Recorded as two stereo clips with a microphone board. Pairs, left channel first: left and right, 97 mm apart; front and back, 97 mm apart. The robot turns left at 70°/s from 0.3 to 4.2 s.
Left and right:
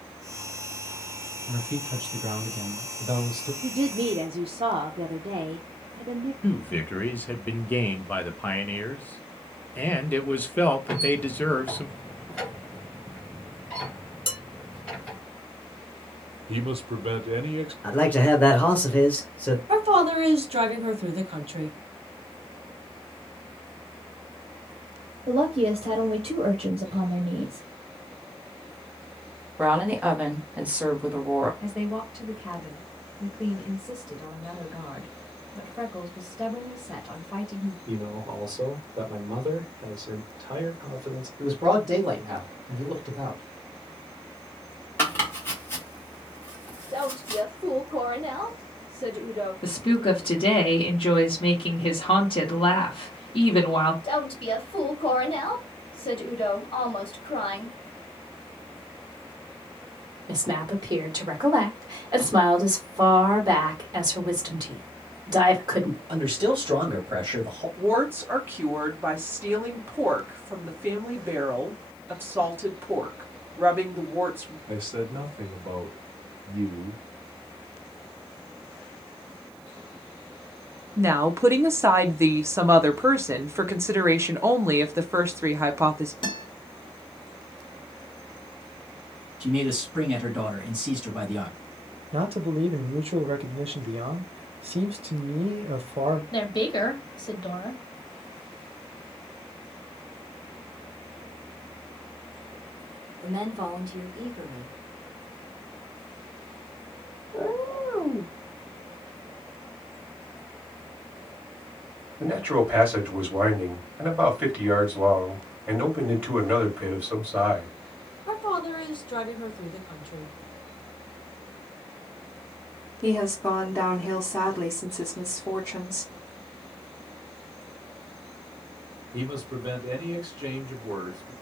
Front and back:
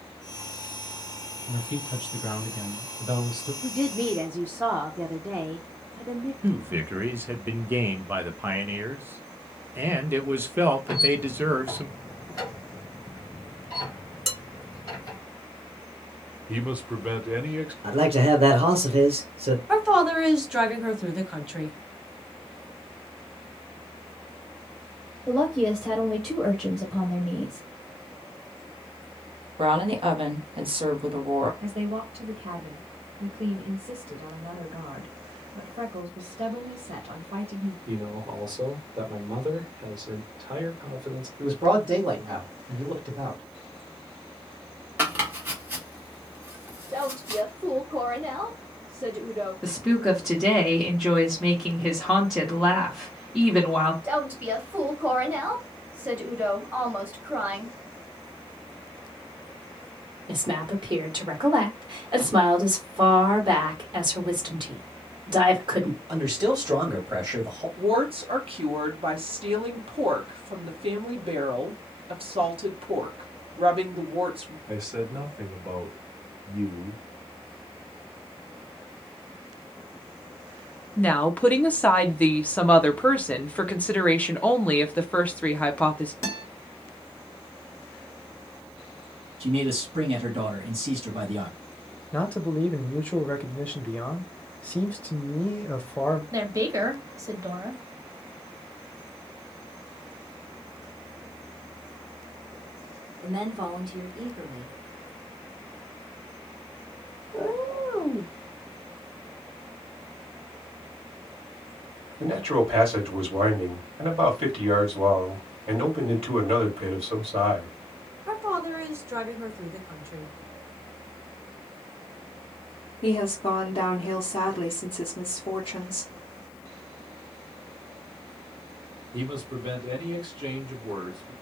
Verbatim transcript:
and her feet touched the ground again. The bell was still... We did meet, as you saw the other day, at a new... Two victories had been gained by the pioneers, and it was felt that they deserved some... He must prevent any explosion. I'd like to have that horse of his, so... Her father is driving her through the country. The luckiest had only two urchins upon their knees. Brown in the oven and served with a roar. As they walked to the cabin, McLean insisted on another guard, but Freckles was stubbornly set on fighting him. You know also that my mother has entire confidence. It was broad daylight now, and he looked about. Don't be a fool, Coronel, said Udo. The spook of today enjoys making his haunted laugh, even while... Don't be a fool, Coronel, said Udo, almost crying. Miss Mapp appeared to recollect and smiled as far back as her wisdom teeth. Dive couldn't. Under still stronger pressure, the warts are cured by stealing pork from the family barrel of salted pork, rubbing the warts... I said nothing about you. Now, putting aside the some other person for consideration only of the first three hypotheses... She made a spring at her daughter and seized her by the arm. Not to believe in mutual recognition beyond seems to me a far... They're bigger, said Dora. The men volunteered eagerly. Oh. The natural passage was winding and about fifty yards long and opened into another pit of some size. Her father is driving her through the country. He has gone downhill sadly since his misfortunes. He must prevent any exchange of words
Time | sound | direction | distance
1.5 | a man speaking | 5° right | 1.1 m
3.6 | a woman speaking | 65° right | 0.6 m
6.4 | a man speaking | 140° left | 0.5 m
10.9 | a squeak | 15° left | 1.7 m
14.3 | dishes clattering | 90° left | 1.3 m
16.5 | a man speaking | 105° right | 0.7 m
17.8 | a man speaking | 165° left | 1.0 m
19.7 | a woman speaking | 95° right | 0.9 m
25.3 | a woman speaking | 90° right | 0.8 m
29.6 | a woman speaking | 165° right | 0.9 m
31.6 | a woman speaking | 175° right | 1.3 m
37.9 | a man speaking | 135° right | 1.5 m
41.4 | a man speaking | 140° right | 1.4 m
45.0 | chopping | 130° left | 1.2 m
46.9 | a woman speaking | 120° right | 1.3 m
49.6 | a woman speaking | 95° left | 0.9 m
54.0 | a woman speaking | 105° left | 1.1 m
60.3 | a woman speaking | 140° right | 1.5 m
66.1 | a man speaking | 130° right | 1.7 m
67.8 | a woman speaking | 160° right | 1.1 m
74.7 | a man speaking | 130° right | 1.8 m
81.0 | a woman speaking | 60° right | 0.5 m
86.2 | a guitar | 60° left | 1.1 m
89.4 | a man speaking | 165° right | 2.0 m
92.1 | a man speaking | 75° right | 0.6 m
96.3 | a woman speaking | 125° left | 1.0 m
103.2 | a woman speaking | 140° right | 1.5 m
107.3 | a cat meowing | 25° left | 0.7 m
112.2 | a man speaking | 165° right | 1.8 m
118.3 | a woman speaking | 120° left | 0.9 m
123.0 | a woman speaking | 20° left | 0.8 m
129.1 | a man speaking | 140° right | 1.4 m